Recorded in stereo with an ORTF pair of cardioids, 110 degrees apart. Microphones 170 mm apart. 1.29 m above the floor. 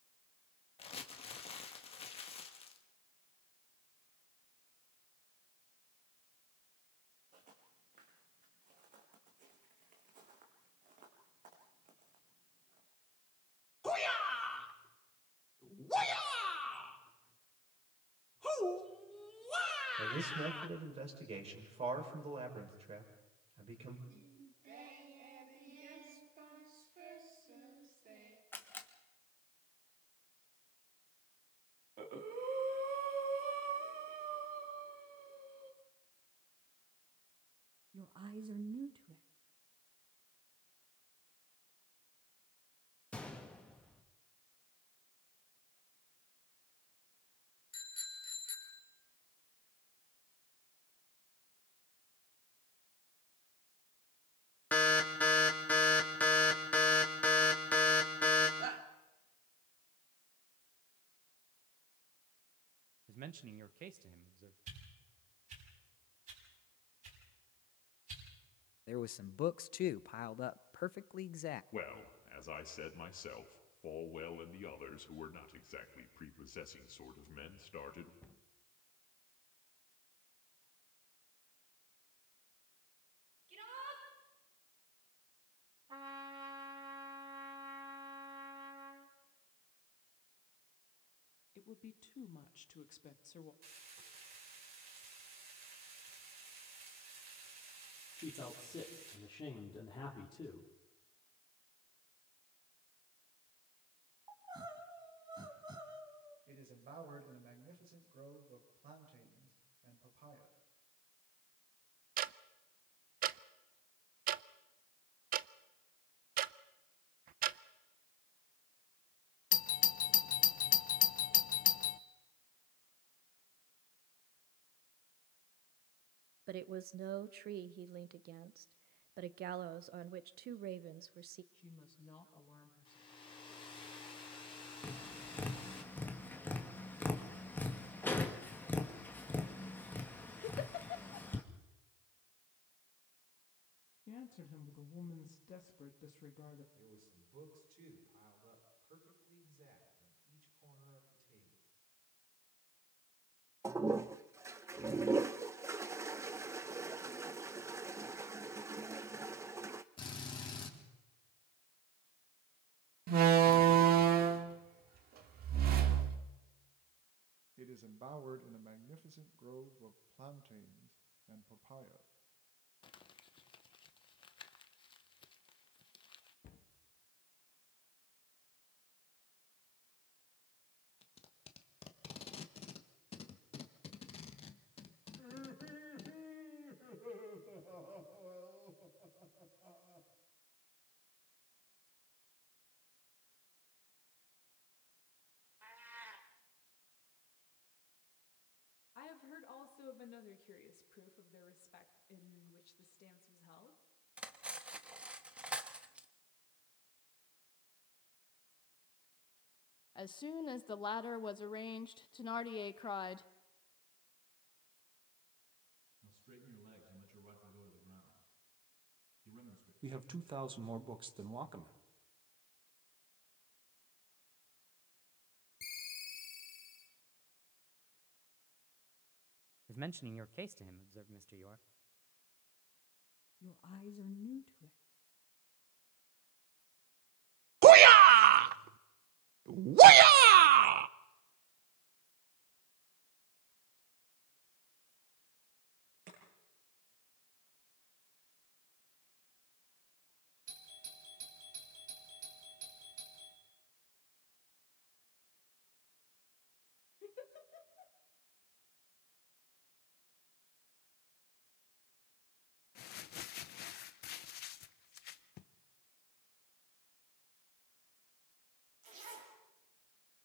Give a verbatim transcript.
By this method of investigation, far from the labyrinth trap, I become... Your eyes are new to it. Is mentioning your case to him, is there? There was some books, too, piled up, perfectly exact. Well, as I said myself, Falwell and the others, who were not exactly prepossessing sort of men, started... Get up! It would be too much to expect Sir Walter. She felt sick and ashamed and happy, too. It is embowered in a magnificent grove of plantains and papaya. But it was no tree he leaned against, but a gallows on which two ravens were seated. She must not alarm herself. She answered him with a woman's desperate disregard of... There were some books, too, piled up perfectly exact in each corner of the table. It is embowered in a magnificent grove of plantains and papaya. I have heard also of another curious proof of their respect in which this dance was held. As soon as the ladder was arranged, Thénardier cried, "Now straighten your legs and let your rifle go to the ground." He remonstrated. "We have two thousand more books than Wakaman." Is mentioning your case to him, observed Mister York. Your eyes are new to it. Hoo-yah! Woo-yah!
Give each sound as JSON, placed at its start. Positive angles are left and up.
{"t": 0.8, "sound": "crumpling", "azimuth_deg": 35, "distance_m": 2.0}
{"t": 7.3, "sound": "footsteps", "azimuth_deg": -55, "distance_m": 4.0}
{"t": 13.8, "sound": "a shout", "azimuth_deg": 5, "distance_m": 4.0}
{"t": 20.0, "sound": "a man speaking", "azimuth_deg": -35, "distance_m": 6.0}
{"t": 24.1, "sound": "singing", "azimuth_deg": -55, "distance_m": 2.5}
{"t": 28.5, "sound": "a camera shutter", "azimuth_deg": 15, "distance_m": 1.7}
{"t": 32.0, "sound": "breathing", "azimuth_deg": -60, "distance_m": 3.0}
{"t": 37.9, "sound": "a woman speaking", "azimuth_deg": -30, "distance_m": 0.9}
{"t": 43.1, "sound": "a gunshot", "azimuth_deg": 5, "distance_m": 2.5}
{"t": 47.7, "sound": "a bicycle bell", "azimuth_deg": 30, "distance_m": 3.5}
{"t": 54.7, "sound": "an alarm", "azimuth_deg": 10, "distance_m": 3.0}
{"t": 58.6, "sound": "a shout", "azimuth_deg": -60, "distance_m": 3.0}
{"t": 63.1, "sound": "a man speaking", "azimuth_deg": -55, "distance_m": 1.2}
{"t": 64.7, "sound": "a whoosh", "azimuth_deg": -50, "distance_m": 7.5}
{"t": 68.9, "sound": "a man speaking", "azimuth_deg": 60, "distance_m": 0.5}
{"t": 71.7, "sound": "a man speaking", "azimuth_deg": 55, "distance_m": 2.5}
{"t": 78.2, "sound": "a cupboard door", "azimuth_deg": 10, "distance_m": 1.3}
{"t": 83.5, "sound": "a shout", "azimuth_deg": -50, "distance_m": 7.5}
{"t": 85.9, "sound": "a trumpet", "azimuth_deg": -30, "distance_m": 6.0}
{"t": 91.5, "sound": "a woman speaking", "azimuth_deg": 50, "distance_m": 1.7}
{"t": 93.6, "sound": "frying", "azimuth_deg": -60, "distance_m": 6.5}
{"t": 98.2, "sound": "a man speaking", "azimuth_deg": 30, "distance_m": 3.0}
{"t": 104.3, "sound": "crying", "azimuth_deg": -25, "distance_m": 3.0}
{"t": 106.5, "sound": "a man speaking", "azimuth_deg": -60, "distance_m": 5.0}
{"t": 112.2, "sound": "ticking", "azimuth_deg": -60, "distance_m": 0.5}
{"t": 119.5, "sound": "a doorbell", "azimuth_deg": 55, "distance_m": 0.8}
{"t": 126.5, "sound": "a woman speaking", "azimuth_deg": -65, "distance_m": 0.9}
{"t": 131.5, "sound": "a woman speaking", "azimuth_deg": 20, "distance_m": 5.5}
{"t": 132.8, "sound": "a hair dryer", "azimuth_deg": 30, "distance_m": 3.5}
{"t": 134.8, "sound": "tapping", "azimuth_deg": 10, "distance_m": 1.8}
{"t": 140.4, "sound": "a giggle", "azimuth_deg": 65, "distance_m": 0.8}
{"t": 144.1, "sound": "a woman speaking", "azimuth_deg": 50, "distance_m": 2.0}
{"t": 146.8, "sound": "a man speaking", "azimuth_deg": -55, "distance_m": 8.5}
{"t": 153.6, "sound": "a toilet flushing", "azimuth_deg": -15, "distance_m": 0.7}
{"t": 160.0, "sound": "a drill", "azimuth_deg": 30, "distance_m": 3.5}
{"t": 163.1, "sound": "a door slam", "azimuth_deg": -65, "distance_m": 1.8}
{"t": 167.6, "sound": "a man speaking", "azimuth_deg": -40, "distance_m": 1.2}
{"t": 172.8, "sound": "crumpling", "azimuth_deg": 30, "distance_m": 0.8}
{"t": 176.4, "sound": "a cupboard door", "azimuth_deg": 55, "distance_m": 1.4}
{"t": 181.0, "sound": "tape being pulled", "azimuth_deg": 35, "distance_m": 1.3}
{"t": 185.2, "sound": "laughter", "azimuth_deg": -10, "distance_m": 6.0}
{"t": 195.6, "sound": "a cat meowing", "azimuth_deg": -10, "distance_m": 2.5}
{"t": 198.9, "sound": "a woman speaking", "azimuth_deg": 70, "distance_m": 2.5}
{"t": 204.2, "sound": "cutlery clinking", "azimuth_deg": -5, "distance_m": 1.2}
{"t": 209.9, "sound": "a woman speaking", "azimuth_deg": 30, "distance_m": 0.9}
{"t": 216.0, "sound": "a man speaking", "azimuth_deg": -50, "distance_m": 8.5}
{"t": 219.8, "sound": "a man speaking", "azimuth_deg": -30, "distance_m": 1.9}
{"t": 225.6, "sound": "a ringtone", "azimuth_deg": 55, "distance_m": 2.5}
{"t": 229.7, "sound": "a man speaking", "azimuth_deg": -15, "distance_m": 0.6}
{"t": 233.4, "sound": "a woman speaking", "azimuth_deg": 35, "distance_m": 0.7}
{"t": 237.6, "sound": "a shout", "azimuth_deg": -65, "distance_m": 0.6}
{"t": 246.1, "sound": "chopping", "azimuth_deg": -70, "distance_m": 9.0}
{"t": 250.5, "sound": "a doorbell", "azimuth_deg": -55, "distance_m": 7.5}
{"t": 257.0, "sound": "a giggle", "azimuth_deg": 50, "distance_m": 1.8}
{"t": 262.8, "sound": "crumpling", "azimuth_deg": 70, "distance_m": 0.7}
{"t": 268.8, "sound": "a zipper", "azimuth_deg": -50, "distance_m": 6.5}